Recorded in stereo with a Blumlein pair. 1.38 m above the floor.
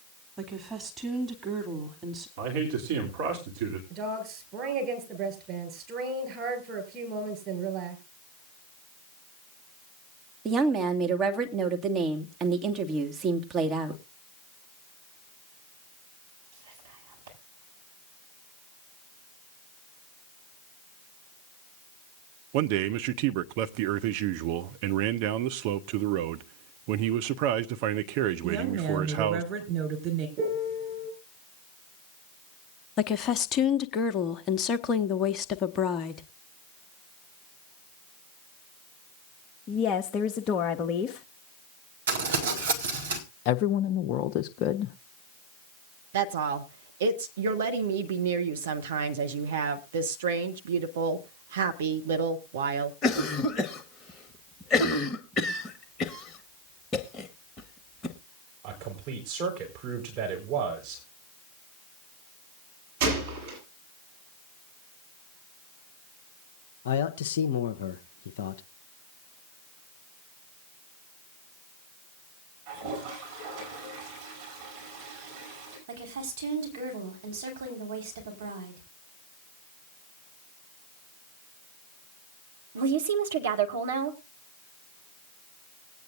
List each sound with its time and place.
0.4 s a woman speaking: 20° right, 2.5 m
2.4 s a man speaking: 50° right, 3.5 m
3.9 s a woman speaking: 35° right, 6 m
10.4 s a woman speaking: 25° right, 1.9 m
16.5 s whispering: 60° right, 7.5 m
22.5 s a man speaking: 45° right, 0.9 m
28.4 s a woman speaking: 30° right, 5 m
30.4 s a piano: 40° right, 9.5 m
33.0 s a woman speaking: 30° left, 1.1 m
39.7 s a woman speaking: 30° left, 0.9 m
42.1 s crumpling: 65° right, 2.5 m
43.5 s a woman speaking: 45° left, 0.7 m
46.1 s a woman speaking: 60° right, 0.9 m
53.0 s a cough: 20° left, 1.5 m
58.6 s a man speaking: 40° right, 4.5 m
63.0 s a gunshot: 55° right, 8 m
66.8 s a man speaking: 60° left, 0.7 m
72.7 s a toilet flushing: 45° right, 9 m
75.9 s a woman speaking: 60° right, 5 m
82.8 s a woman speaking: 65° right, 2.0 m